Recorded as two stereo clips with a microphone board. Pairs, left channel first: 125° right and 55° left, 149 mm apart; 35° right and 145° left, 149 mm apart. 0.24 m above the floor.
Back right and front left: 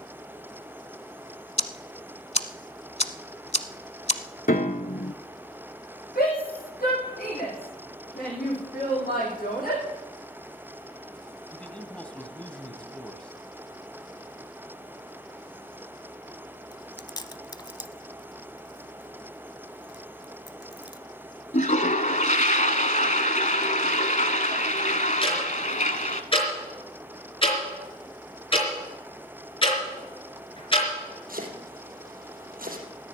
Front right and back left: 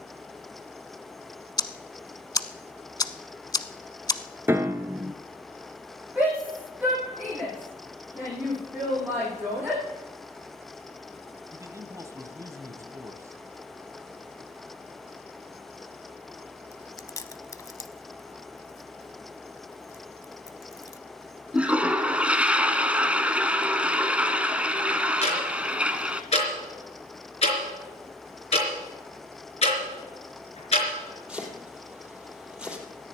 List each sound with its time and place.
1.6 s ticking: 95° right, 0.7 m
4.5 s a piano: 140° right, 0.6 m
6.2 s a shout: 135° right, 9.5 m
11.5 s a man speaking: 165° left, 1.1 m
16.7 s chewing: 90° right, 0.6 m
21.5 s a toilet flushing: 135° right, 0.8 m
25.2 s ticking: 75° right, 3.5 m
31.3 s chopping: 60° left, 3.5 m